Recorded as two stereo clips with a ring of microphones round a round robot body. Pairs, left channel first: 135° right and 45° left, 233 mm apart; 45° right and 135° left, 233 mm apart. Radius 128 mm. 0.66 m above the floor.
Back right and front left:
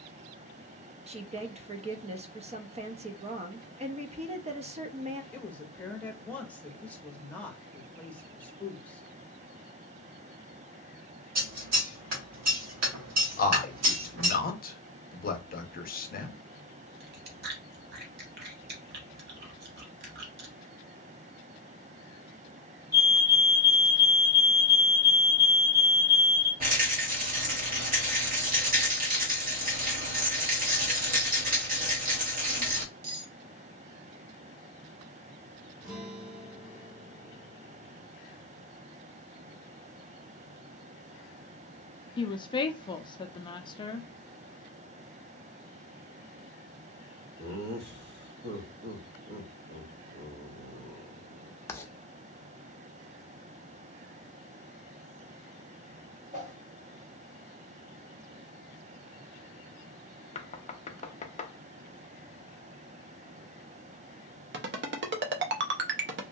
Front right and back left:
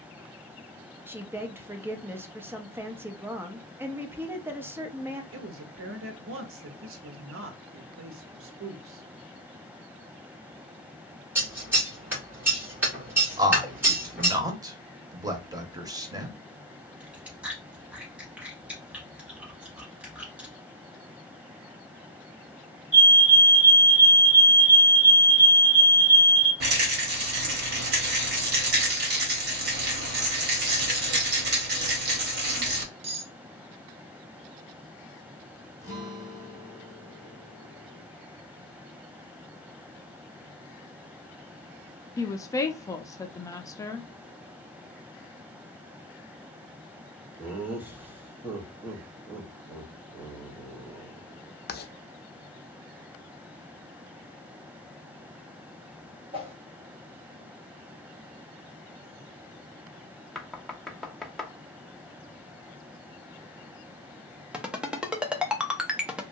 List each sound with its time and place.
1.1 s a woman speaking: 65° left, 0.5 m
5.3 s a woman speaking: 140° left, 0.8 m
11.3 s scissors: 55° left, 1.7 m
13.4 s a man speaking: 160° right, 0.8 m
17.0 s chewing: 55° left, 0.6 m
22.9 s a fire alarm: 95° left, 1.6 m
26.6 s a rattle: 95° left, 1.4 m
33.0 s cutlery clinking: 70° left, 1.0 m
35.8 s a guitar: 60° left, 1.7 m
42.2 s a woman speaking: 100° right, 0.5 m
47.4 s laughter: 55° left, 1.1 m
51.7 s writing: 60° right, 0.6 m
56.3 s a whoosh: 80° left, 1.3 m
60.4 s knocking: 135° right, 0.6 m
64.5 s a ringtone: 50° left, 0.6 m